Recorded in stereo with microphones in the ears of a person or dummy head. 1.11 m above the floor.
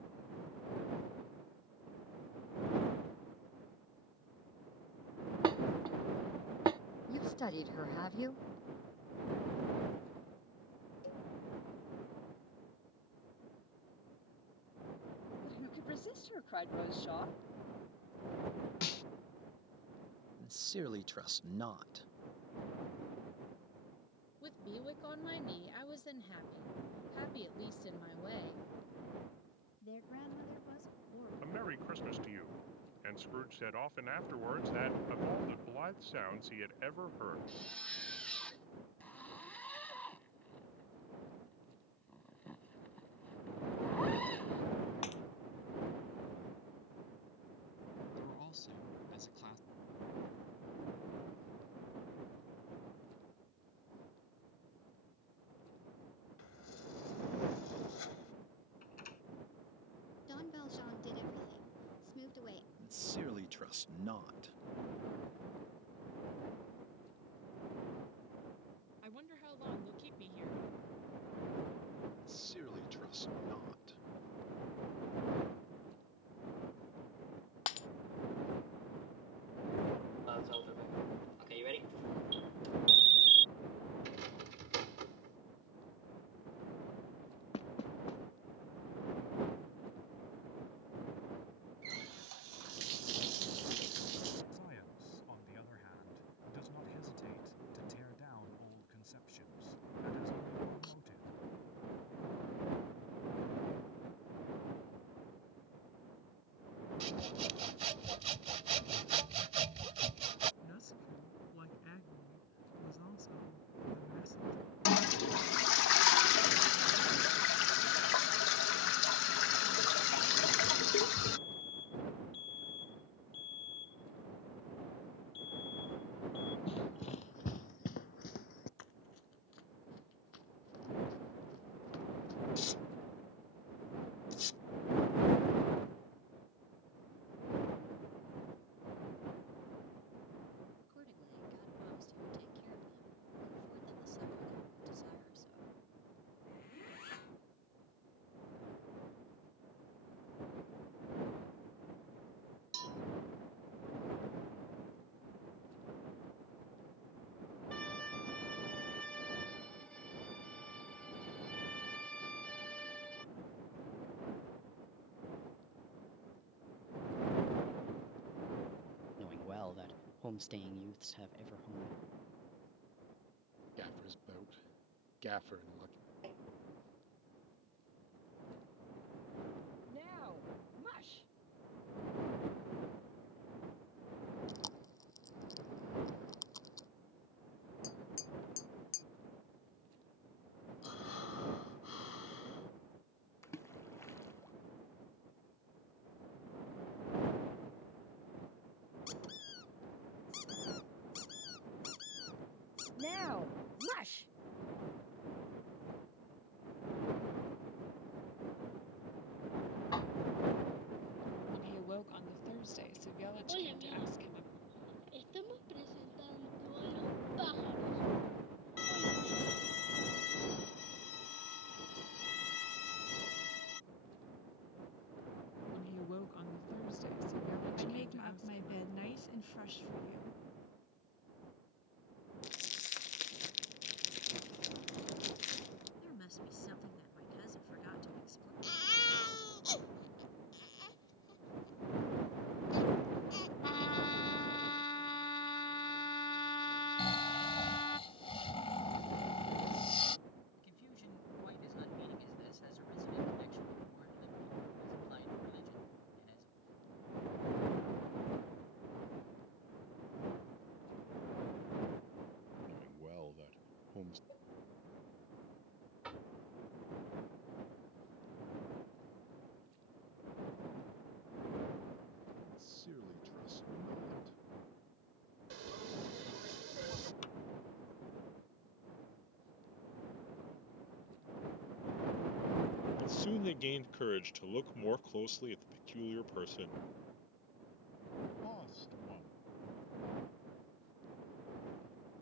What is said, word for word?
You've studied her, have you? But who could resist her? Cried Rose Shaw. Sincerely trust not. With Bewick on my knee, I was then happy. Happy at least in my way. Their grandmother was horrible. A Merry Christmas to you. And Scrooge said often afterwards that of all the blithe sounds he had ever heard. There were also, as a class... Jean Valjean did everything, smoothed away. Sincerely trust not. I wonder how long they'll keep me here. Sincerely trust not. Uh, it's over. Okay, you ready? Science, on the other hand, does not hesitate to tear down old conceptions and has only one motive. Merciful, like agony, was also the message. Accordingly, God promised he would take care of them and afford them the succor they would desire so. Knowing well that homestaying youths have ever home. Gaffer's boat. Gaffer and Lucky. Now! Mush! Now! Mush! When he awoke on the Thursday, Savélich came to ask him about... Estamos presentando a los pájaros. Hola, nena. When he awoke on the Thursday, Savélich came to ask him... I make my bed nice and fresh for you. There must be something that my cousin forgot to explain. Confusion quite as unmeaning as this has arisen in connection with the word liberty as applied to religion and as knowing well that homes sincerely trust not. But soon they gained courage to look more closely at the peculiar person. Lost one.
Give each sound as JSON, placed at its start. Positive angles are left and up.
{"t": 5.4, "sound": "dishes clattering", "side_deg": -25}
{"t": 7.1, "sound": "a woman speaking", "side_deg": 15}
{"t": 11.0, "sound": "a cowbell", "side_deg": 75}
{"t": 15.4, "sound": "a woman speaking", "side_deg": 30}
{"t": 18.8, "sound": "a snare drum", "side_deg": 50}
{"t": 20.4, "sound": "a man speaking", "side_deg": -25}
{"t": 24.4, "sound": "a woman speaking", "side_deg": 20}
{"t": 29.8, "sound": "a woman speaking", "side_deg": 75}
{"t": 31.4, "sound": "a man speaking", "side_deg": -45}
{"t": 37.5, "sound": "a zipper", "side_deg": 5}
{"t": 39.0, "sound": "a zipper", "side_deg": 5}
{"t": 45.0, "sound": "breaking glass", "side_deg": 35}
{"t": 48.2, "sound": "a man speaking", "side_deg": 65}
{"t": 56.4, "sound": "keys jangling", "side_deg": 80}
{"t": 58.8, "sound": "a door slam", "side_deg": 45}
{"t": 60.3, "sound": "a woman speaking", "side_deg": 20}
{"t": 62.8, "sound": "a man speaking", "side_deg": -40}
{"t": 69.0, "sound": "a woman speaking", "side_deg": -35}
{"t": 72.2, "sound": "a man speaking", "side_deg": -5}
{"t": 77.7, "sound": "breaking glass", "side_deg": 30}
{"t": 80.3, "sound": "an alarm", "side_deg": -40}
{"t": 84.0, "sound": "a rattle", "side_deg": -60}
{"t": 87.5, "sound": "knocking", "side_deg": 30}
{"t": 91.8, "sound": "a running tap", "side_deg": -75}
{"t": 94.5, "sound": "a man speaking", "side_deg": 75}
{"t": 100.8, "sound": "a drawer", "side_deg": 25}
{"t": 107.0, "sound": "sawing", "side_deg": -35}
{"t": 110.6, "sound": "a woman speaking", "side_deg": 70}
{"t": 114.8, "sound": "a toilet flushing", "side_deg": 65}
{"t": 121.3, "sound": "a fire alarm", "side_deg": 65}
{"t": 126.7, "sound": "running footsteps", "side_deg": 30}
{"t": 128.8, "sound": "running footsteps", "side_deg": 80}
{"t": 132.6, "sound": "tearing paper", "side_deg": 65}
{"t": 140.8, "sound": "a woman speaking", "side_deg": -75}
{"t": 146.5, "sound": "a zipper", "side_deg": 50}
{"t": 152.7, "sound": "a cowbell", "side_deg": -20}
{"t": 157.7, "sound": "a violin", "side_deg": 5}
{"t": 169.2, "sound": "a man speaking", "side_deg": -5}
{"t": 173.8, "sound": "a man speaking", "side_deg": -35}
{"t": 176.2, "sound": "tapping", "side_deg": -35}
{"t": 179.9, "sound": "a woman speaking", "side_deg": -30}
{"t": 184.5, "sound": "chewing", "side_deg": 20}
{"t": 187.8, "sound": "tapping", "side_deg": 70}
{"t": 190.8, "sound": "breathing", "side_deg": 80}
{"t": 193.4, "sound": "a splash", "side_deg": 10}
{"t": 199.1, "sound": "a squeak", "side_deg": 85}
{"t": 203.0, "sound": "a woman speaking", "side_deg": -10}
{"t": 209.9, "sound": "knocking", "side_deg": 20}
{"t": 211.5, "sound": "a woman speaking", "side_deg": 40}
{"t": 213.5, "sound": "a child speaking", "side_deg": -35}
{"t": 218.8, "sound": "a violin", "side_deg": 90}
{"t": 225.7, "sound": "a woman speaking", "side_deg": 60}
{"t": 227.8, "sound": "a woman speaking", "side_deg": 65}
{"t": 232.4, "sound": "crumpling", "side_deg": 40}
{"t": 236.0, "sound": "a woman speaking", "side_deg": 90}
{"t": 238.6, "sound": "a baby crying", "side_deg": 20}
{"t": 243.6, "sound": "a trumpet", "side_deg": 25}
{"t": 247.0, "sound": "snoring", "side_deg": 30}
{"t": 250.6, "sound": "a man speaking", "side_deg": 90}
{"t": 262.7, "sound": "a man speaking", "side_deg": -30}
{"t": 264.3, "sound": "a cowbell", "side_deg": 20}
{"t": 266.0, "sound": "knocking", "side_deg": -10}
{"t": 272.4, "sound": "a man speaking", "side_deg": -60}
{"t": 275.5, "sound": "frying", "side_deg": -70}
{"t": 277.2, "sound": "a clap", "side_deg": 40}
{"t": 283.0, "sound": "a man speaking", "side_deg": 45}
{"t": 288.4, "sound": "a man speaking", "side_deg": 30}